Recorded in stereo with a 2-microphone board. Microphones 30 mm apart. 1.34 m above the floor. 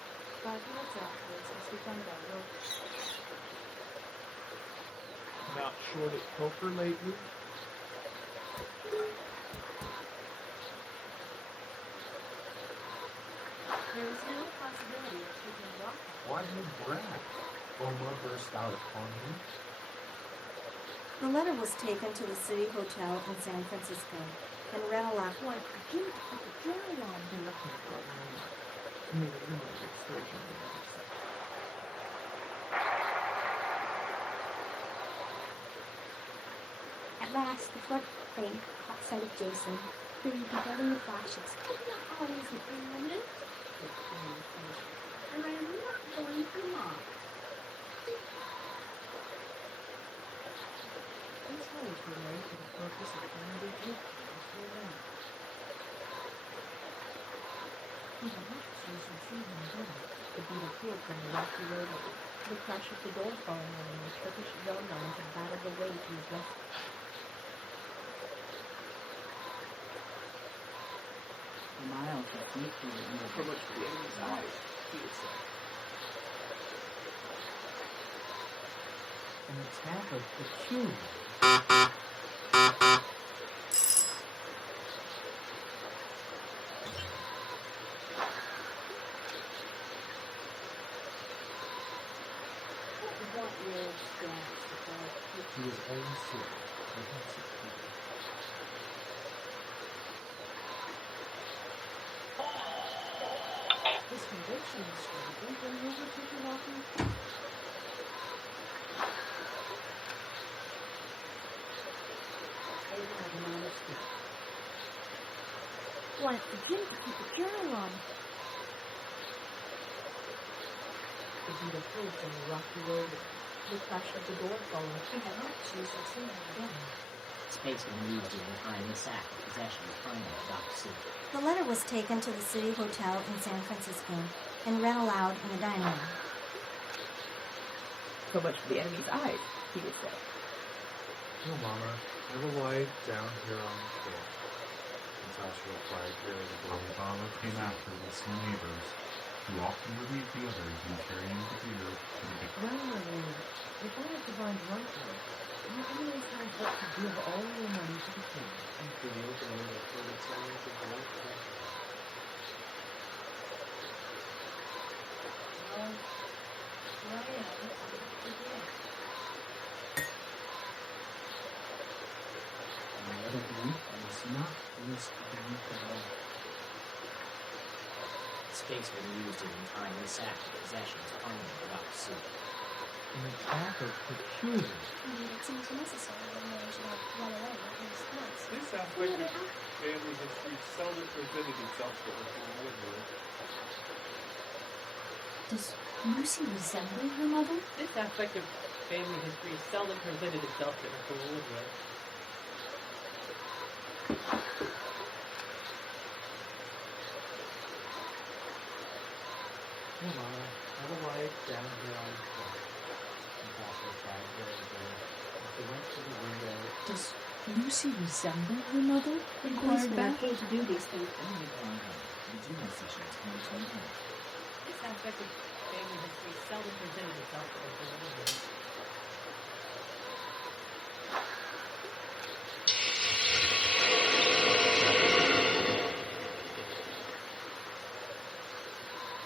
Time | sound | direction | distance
0.4 | a woman speaking | 25° left (ahead or behind) | 1.3 m
2.5 | a bird | 30° right (ahead or behind) | 1.7 m
5.5 | a man speaking | 55° left (ahead or behind) | 0.7 m
8.6 | dishes clattering | 5° left (ahead or behind) | 1.1 m
13.9 | a woman speaking | 40° left (ahead or behind) | 1.5 m
16.2 | a man speaking | 35° left (ahead or behind) | 1.4 m
21.2 | a woman speaking | 10° right (ahead or behind) | 0.9 m
25.4 | a woman speaking | 30° left (ahead or behind) | 0.6 m
27.3 | a woman speaking | 45° right (ahead or behind) | 1.0 m
31.1 | an explosion | 30° right (ahead or behind) | 0.5 m
37.2 | a woman speaking | 25° left (ahead or behind) | 1.0 m
41.6 | a woman speaking | 5° right (ahead or behind) | 2 m
48.1 | a cowbell | 5° left (ahead or behind) | 1.0 m
51.5 | a woman speaking | 25° left (ahead or behind) | 1.6 m
58.2 | a woman speaking | 50° right (ahead or behind) | 2.5 m
60.4 | a woman speaking | 25° right (ahead or behind) | 0.7 m
66.7 | a gasp | 10° left (ahead or behind) | 1.8 m
71.8 | a man speaking | 75° right (ahead or behind) | 0.9 m
73.4 | a woman speaking | 25° left (ahead or behind) | 1.0 m
79.5 | a man speaking | centre (ahead or behind) | 1.1 m
81.4 | an alarm | 10° right (ahead or behind) | 2 m
83.7 | a doorbell | 15° left (ahead or behind) | 0.5 m
86.8 | a guitar | 25° left (ahead or behind) | 1.0 m
93.0 | a woman speaking | 60° right (ahead or behind) | 1.4 m
95.5 | a man speaking | 10° left (ahead or behind) | 2.0 m
102.4 | a baby crying | 30° right (ahead or behind) | 0.6 m
104.1 | a woman speaking | 15° left (ahead or behind) | 0.8 m
107.0 | a door slam | centre (ahead or behind) | 1.6 m
112.9 | a man speaking | 30° right (ahead or behind) | 1.8 m
116.2 | a woman speaking | 70° right (ahead or behind) | 0.5 m
121.5 | a woman speaking | 5° left (ahead or behind) | 2 m
125.1 | a woman speaking | 20° right (ahead or behind) | 2.5 m
127.5 | a man speaking | 25° right (ahead or behind) | 2 m
131.3 | a woman speaking | 10° right (ahead or behind) | 0.9 m
138.3 | a woman speaking | 55° right (ahead or behind) | 0.9 m
141.4 | a man speaking | 15° left (ahead or behind) | 1.3 m
146.7 | a man speaking | 5° left (ahead or behind) | 2 m
152.6 | a woman speaking | 65° right (ahead or behind) | 1.5 m
159.0 | a man speaking | 20° left (ahead or behind) | 0.9 m
165.6 | a woman speaking | 5° right (ahead or behind) | 2 m
170.0 | cutlery clinking | 15° left (ahead or behind) | 0.7 m
173.0 | a man speaking | 20° right (ahead or behind) | 1.4 m
178.5 | a man speaking | 10° left (ahead or behind) | 1.5 m
183.1 | a man speaking | 30° right (ahead or behind) | 0.6 m
185.0 | a woman speaking | 10° left (ahead or behind) | 1.4 m
188.5 | a man speaking | 15° right (ahead or behind) | 2 m
195.5 | a woman speaking | 10° left (ahead or behind) | 1.6 m
197.8 | a man speaking | 30° left (ahead or behind) | 1.3 m
204.1 | knocking | 25° right (ahead or behind) | 2.5 m
210.0 | a man speaking | 30° right (ahead or behind) | 1.2 m
216.9 | a woman speaking | 20° left (ahead or behind) | 1.0 m
219.4 | a woman speaking | 10° right (ahead or behind) | 1.9 m
221.2 | a man speaking | 10° left (ahead or behind) | 1.4 m
224.6 | a man speaking | 5° right (ahead or behind) | 1.4 m
228.3 | dishes clattering | 10° left (ahead or behind) | 0.9 m
232.7 | a hiss | 35° left (ahead or behind) | 0.8 m